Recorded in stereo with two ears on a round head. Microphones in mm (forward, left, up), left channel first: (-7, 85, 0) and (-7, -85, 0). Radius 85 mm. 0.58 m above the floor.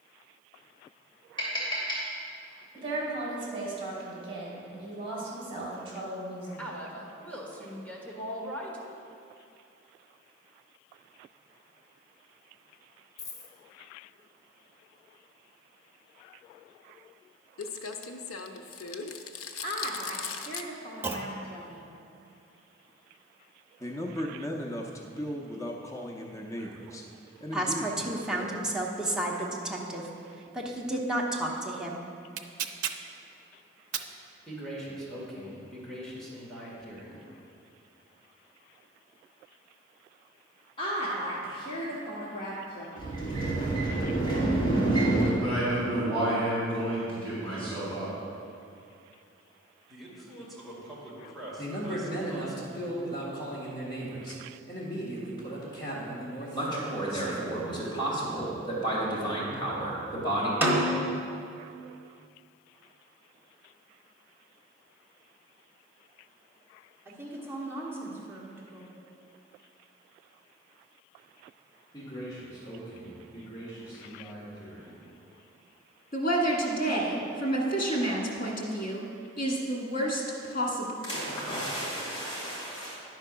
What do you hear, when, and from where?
1.4 s tapping: 25° left (ahead or behind), 3 m
2.7 s a woman speaking: 30° right (ahead or behind), 3 m
6.6 s a woman speaking: 10° left (ahead or behind), 1.5 m
13.2 s a dropped coin: 40° left (ahead or behind), 1.1 m
17.6 s crumpling: 85° left, 0.5 m
19.6 s a woman speaking: 30° left (ahead or behind), 1.5 m
21.0 s a clunk: 10° right (ahead or behind), 0.5 m
23.8 s a man speaking: 15° left (ahead or behind), 0.6 m
27.5 s a woman speaking: 5° right (ahead or behind), 1.0 m
32.4 s tearing paper: 85° right, 0.5 m
34.5 s a man speaking: 5° left (ahead or behind), 1.7 m
40.8 s a woman speaking: 30° left (ahead or behind), 1.6 m
43.0 s a sliding door: 20° left (ahead or behind), 3.5 m
45.4 s a man speaking: 5° left (ahead or behind), 3.5 m
49.9 s a man speaking: centre (ahead or behind), 2 m
51.6 s a man speaking: 25° left (ahead or behind), 1.7 m
56.5 s a man speaking: 25° left (ahead or behind), 2.5 m
60.6 s a snare drum: 10° right (ahead or behind), 1.2 m
67.0 s a woman speaking: 15° right (ahead or behind), 1.6 m
71.9 s a man speaking: 20° left (ahead or behind), 1.8 m
76.1 s a woman speaking: 45° left (ahead or behind), 1.6 m
81.0 s a splash: 30° left (ahead or behind), 2.5 m